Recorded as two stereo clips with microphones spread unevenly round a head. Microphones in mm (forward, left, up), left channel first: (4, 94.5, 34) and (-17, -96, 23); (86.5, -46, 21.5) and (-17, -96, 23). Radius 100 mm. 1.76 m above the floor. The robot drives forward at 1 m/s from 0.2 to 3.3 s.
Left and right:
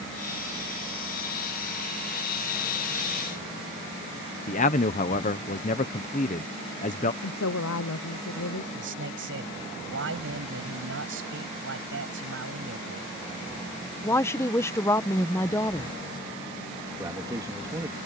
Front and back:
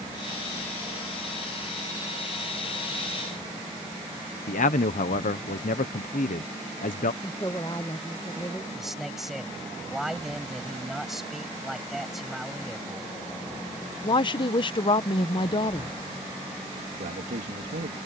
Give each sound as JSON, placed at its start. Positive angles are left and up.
{"t": 4.5, "sound": "a man speaking", "azimuth_deg": 30}
{"t": 7.2, "sound": "a woman speaking", "azimuth_deg": 100}
{"t": 8.7, "sound": "a man speaking", "azimuth_deg": -65}
{"t": 14.0, "sound": "a woman speaking", "azimuth_deg": 15}
{"t": 17.0, "sound": "a man speaking", "azimuth_deg": -170}